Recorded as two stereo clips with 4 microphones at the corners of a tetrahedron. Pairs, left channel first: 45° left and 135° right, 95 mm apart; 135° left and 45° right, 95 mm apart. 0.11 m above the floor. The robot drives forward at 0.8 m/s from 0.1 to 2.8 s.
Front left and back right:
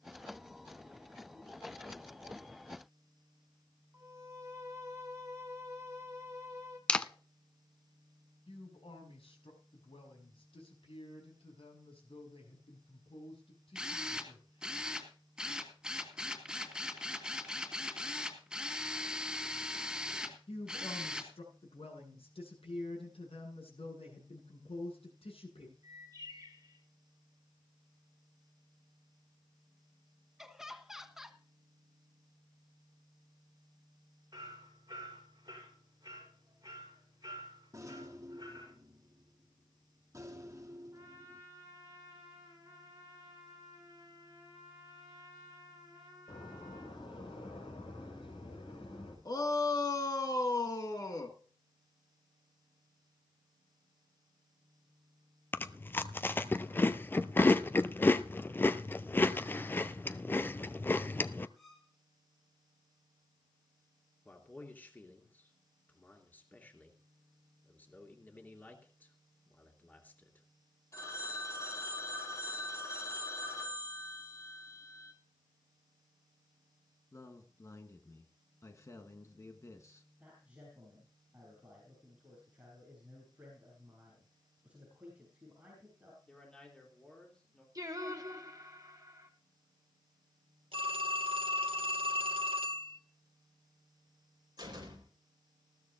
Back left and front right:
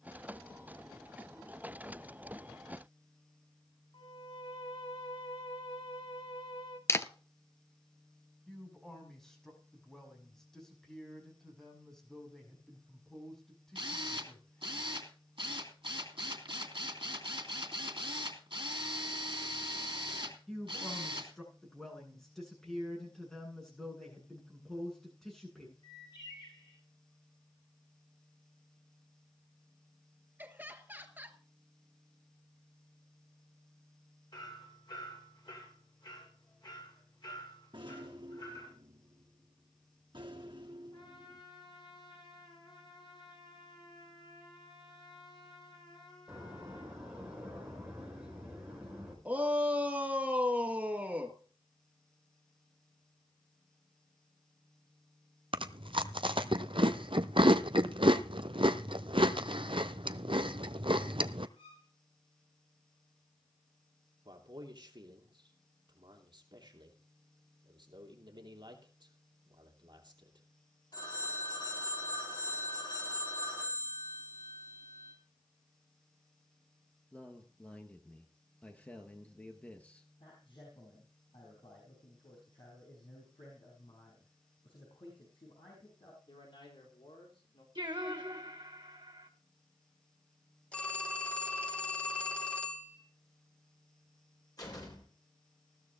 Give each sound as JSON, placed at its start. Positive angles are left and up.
{"t": 3.9, "sound": "a violin", "azimuth_deg": 165, "distance_m": 1.4}
{"t": 6.9, "sound": "a camera shutter", "azimuth_deg": 115, "distance_m": 0.6}
{"t": 8.5, "sound": "a man speaking", "azimuth_deg": 50, "distance_m": 5.5}
{"t": 13.8, "sound": "a drill", "azimuth_deg": -55, "distance_m": 3.0}
{"t": 20.5, "sound": "a man speaking", "azimuth_deg": 50, "distance_m": 9.0}
{"t": 25.8, "sound": "a bird", "azimuth_deg": 170, "distance_m": 6.5}
{"t": 30.4, "sound": "laughter", "azimuth_deg": -60, "distance_m": 1.3}
{"t": 34.3, "sound": "hammering", "azimuth_deg": 175, "distance_m": 7.5}
{"t": 37.7, "sound": "a rattle", "azimuth_deg": -80, "distance_m": 1.7}
{"t": 40.9, "sound": "a trumpet", "azimuth_deg": 165, "distance_m": 6.5}
{"t": 46.3, "sound": "a door slam", "azimuth_deg": 35, "distance_m": 6.5}
{"t": 49.2, "sound": "a shout", "azimuth_deg": 20, "distance_m": 1.7}
{"t": 55.5, "sound": "chewing", "azimuth_deg": -25, "distance_m": 0.6}
{"t": 61.6, "sound": "a violin", "azimuth_deg": 135, "distance_m": 4.5}
{"t": 64.2, "sound": "a man speaking", "azimuth_deg": -25, "distance_m": 2.5}
{"t": 70.9, "sound": "a phone ringing", "azimuth_deg": 100, "distance_m": 4.0}
{"t": 77.1, "sound": "a man speaking", "azimuth_deg": 75, "distance_m": 1.5}
{"t": 80.2, "sound": "a man speaking", "azimuth_deg": 150, "distance_m": 5.0}
{"t": 86.3, "sound": "a man speaking", "azimuth_deg": 125, "distance_m": 3.5}
{"t": 87.8, "sound": "singing", "azimuth_deg": -85, "distance_m": 1.9}
{"t": 90.7, "sound": "a phone ringing", "azimuth_deg": -150, "distance_m": 2.0}
{"t": 94.6, "sound": "a door slam", "azimuth_deg": 180, "distance_m": 6.0}